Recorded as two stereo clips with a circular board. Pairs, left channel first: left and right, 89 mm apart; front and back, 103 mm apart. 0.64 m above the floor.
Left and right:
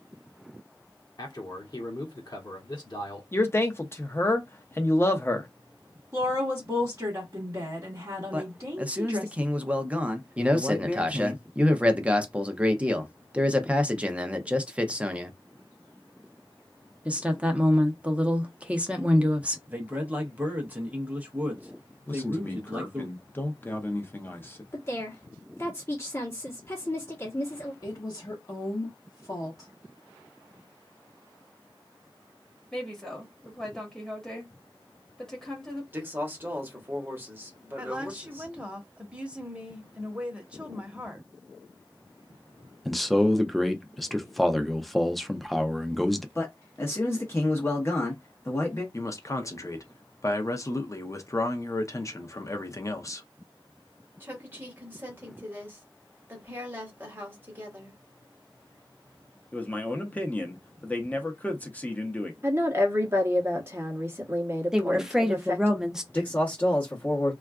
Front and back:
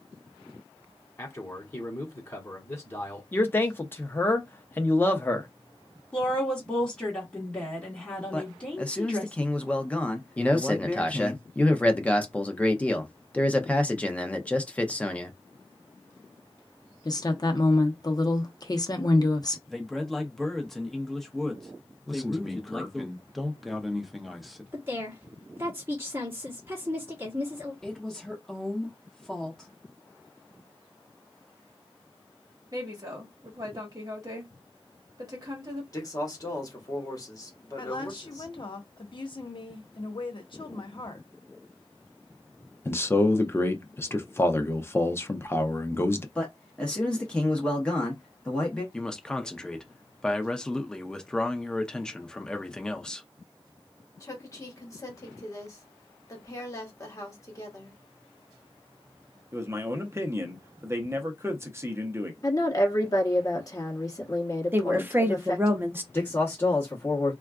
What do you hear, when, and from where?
1.2 s a man speaking: 60° left, 1.3 m
3.3 s a man speaking: 50° left, 0.6 m
6.1 s a woman speaking: 70° right, 1.1 m
8.3 s a man speaking: 50° right, 0.5 m
10.4 s a man speaking: 45° right, 0.5 m
17.1 s a woman speaking: 20° right, 0.7 m
19.7 s a man speaking: 80° right, 0.8 m
22.1 s a man speaking: 90° left, 0.6 m
24.7 s a woman speaking: 130° left, 1.0 m
27.8 s a woman speaking: 80° left, 0.8 m
32.7 s a woman speaking: 170° left, 1.2 m
35.9 s a man speaking: 35° right, 1.2 m
37.8 s a woman speaking: 15° right, 1.1 m
42.9 s a man speaking: straight ahead, 0.5 m
46.4 s a man speaking: 70° left, 0.8 m
48.9 s a man speaking: 75° left, 0.6 m
54.2 s a woman speaking: 35° right, 1.4 m
59.5 s a man speaking: 145° left, 0.7 m
62.4 s a woman speaking: 40° right, 0.9 m
64.7 s a woman speaking: 160° right, 0.5 m
66.1 s a man speaking: 45° left, 1.0 m